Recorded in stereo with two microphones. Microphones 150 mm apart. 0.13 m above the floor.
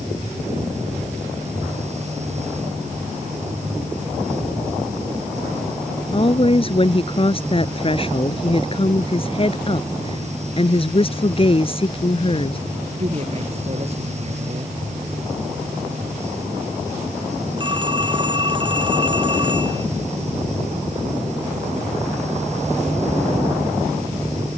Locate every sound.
6.1 s a woman speaking: 35° left (ahead or behind)
13.0 s a man speaking: 40° right (ahead or behind)
17.6 s a phone ringing: 30° right (ahead or behind)